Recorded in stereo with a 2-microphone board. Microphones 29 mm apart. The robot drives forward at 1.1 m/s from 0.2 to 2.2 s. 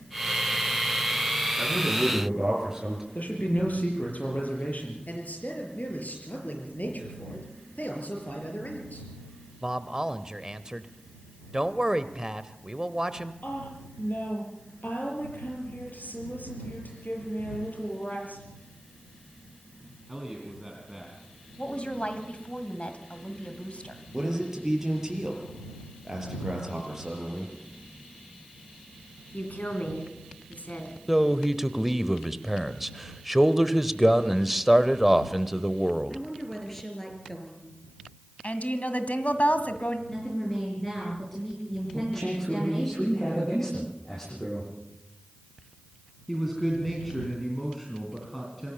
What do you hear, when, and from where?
1.6 s a man speaking: 20° right (ahead or behind), 5.5 m
3.1 s a man speaking: 60° left (ahead or behind), 6.5 m
5.1 s a man speaking: 65° left (ahead or behind), 5.5 m
9.6 s a man speaking: 25° right (ahead or behind), 0.9 m
13.4 s a woman speaking: 80° left, 6.5 m
20.1 s a man speaking: 10° right (ahead or behind), 3.5 m
21.6 s a woman speaking: 40° left (ahead or behind), 2 m
24.1 s a man speaking: 20° right (ahead or behind), 5.5 m
29.3 s a woman speaking: 65° left (ahead or behind), 3.5 m
31.1 s a man speaking: 10° right (ahead or behind), 0.9 m
36.1 s a woman speaking: 10° left (ahead or behind), 5 m
38.4 s a woman speaking: 55° left (ahead or behind), 1.9 m
40.1 s a woman speaking: 15° left (ahead or behind), 6 m
41.9 s a man speaking: 25° left (ahead or behind), 9.5 m
46.3 s a man speaking: 5° left (ahead or behind), 3 m